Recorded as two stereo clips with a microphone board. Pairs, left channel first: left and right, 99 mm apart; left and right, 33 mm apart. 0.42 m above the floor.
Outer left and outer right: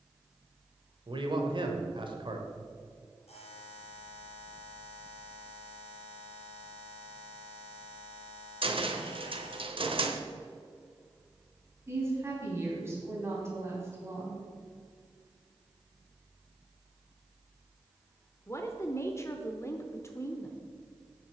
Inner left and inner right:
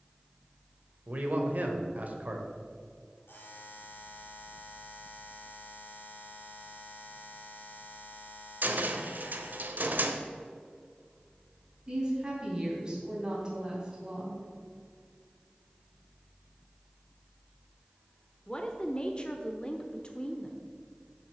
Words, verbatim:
What do you want with him? Asked Carter. These happy years were not to last long. What is the nature of the link between them?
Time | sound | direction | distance
1.1 | a man speaking | 50° right (ahead or behind) | 1.4 m
3.3 | a buzzer | 80° left | 2.5 m
8.6 | a cupboard door | 55° right (ahead or behind) | 0.9 m
11.9 | a woman speaking | 25° right (ahead or behind) | 3 m
18.5 | a woman speaking | 25° left (ahead or behind) | 0.8 m